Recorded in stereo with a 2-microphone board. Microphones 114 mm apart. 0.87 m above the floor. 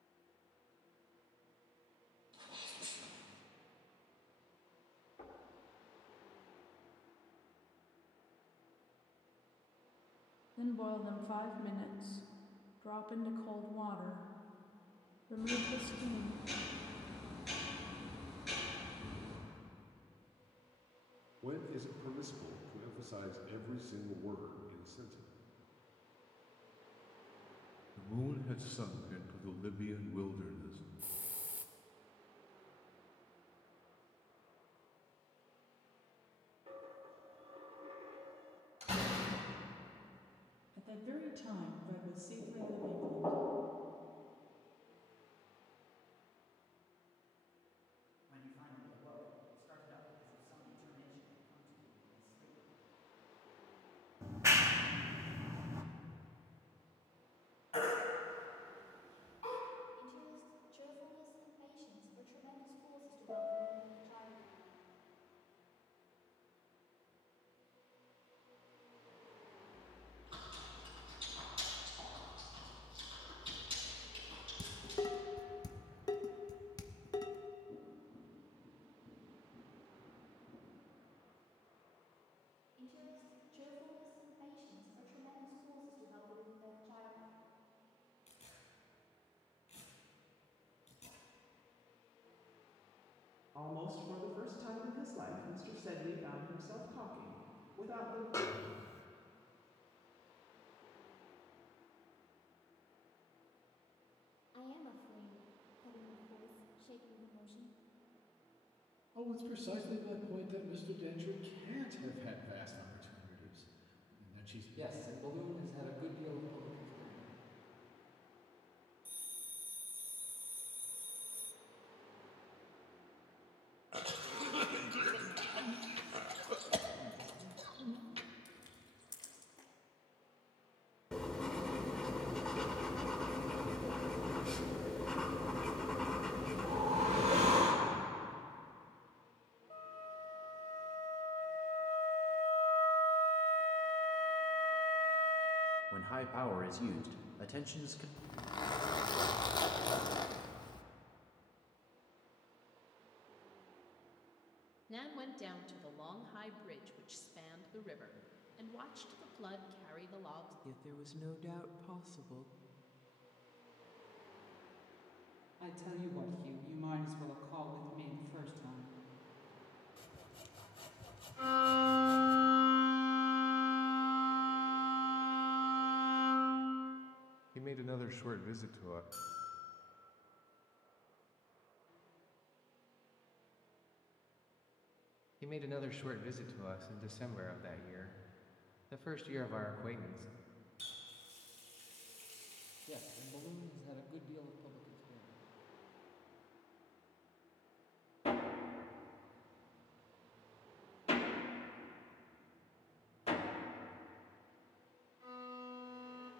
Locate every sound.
2.3 s a sneeze: 45° right (ahead or behind), 2 m
5.2 s knocking: 80° left, 2 m
10.6 s a woman speaking: 45° left (ahead or behind), 1.1 m
15.4 s ticking: 5° left (ahead or behind), 6 m
21.4 s a man speaking: 65° right (ahead or behind), 1.5 m
28.0 s a man speaking: 10° left (ahead or behind), 1.0 m
31.0 s a hiss: 15° right (ahead or behind), 0.7 m
36.7 s a dropped coin: 60° right (ahead or behind), 1.0 m
38.8 s a door slam: 65° right (ahead or behind), 5 m
40.7 s a woman speaking: 75° right (ahead or behind), 1.5 m
42.4 s knocking: 20° left (ahead or behind), 5.5 m
48.3 s a man speaking: 20° left (ahead or behind), 6.5 m
54.2 s a clap: 25° right (ahead or behind), 0.9 m
57.7 s a baby crying: 70° left (ahead or behind), 5 m
60.0 s a woman speaking: 60° left (ahead or behind), 4 m
63.3 s a piano: 30° right (ahead or behind), 1.2 m
69.7 s chewing: 50° right (ahead or behind), 5 m
74.6 s dishes clattering: 35° left (ahead or behind), 0.7 m
77.7 s tapping: 35° left (ahead or behind), 3 m
82.8 s a woman speaking: 70° right (ahead or behind), 2.5 m
88.3 s tearing paper: 70° left (ahead or behind), 5 m
93.5 s a woman speaking: 25° right (ahead or behind), 1.7 m
98.3 s a snare drum: 25° left (ahead or behind), 0.5 m
104.5 s a woman speaking: 50° left (ahead or behind), 1.6 m
109.2 s a man speaking: 65° right (ahead or behind), 2.0 m
114.8 s a man speaking: 65° right (ahead or behind), 3 m
119.0 s a bell: 20° right (ahead or behind), 0.5 m
123.9 s a cough: 60° right (ahead or behind), 0.8 m
128.4 s crushing: 35° left (ahead or behind), 1.7 m
131.1 s writing: 5° left (ahead or behind), 1.0 m
136.6 s a whoosh: 75° right (ahead or behind), 1.4 m
139.7 s a flute: 75° left (ahead or behind), 1.3 m
145.9 s a man speaking: 25° left (ahead or behind), 0.9 m
148.2 s a zipper: 40° left (ahead or behind), 0.6 m
154.9 s a woman speaking: centre (ahead or behind), 1.0 m
160.6 s a woman speaking: centre (ahead or behind), 0.7 m
165.6 s a woman speaking: 75° right (ahead or behind), 1.8 m
170.0 s sawing: 50° left (ahead or behind), 0.9 m
171.4 s a violin: 25° right (ahead or behind), 3.5 m
177.6 s a man speaking: 25° left (ahead or behind), 0.5 m
179.1 s a bell: 5° right (ahead or behind), 4.5 m
185.4 s a man speaking: 5° left (ahead or behind), 0.8 m
190.8 s a running tap: 85° right, 2.5 m
192.9 s a man speaking: 50° left (ahead or behind), 1.1 m
198.2 s hammering: 60° left (ahead or behind), 1.4 m
205.2 s a violin: 30° right (ahead or behind), 0.8 m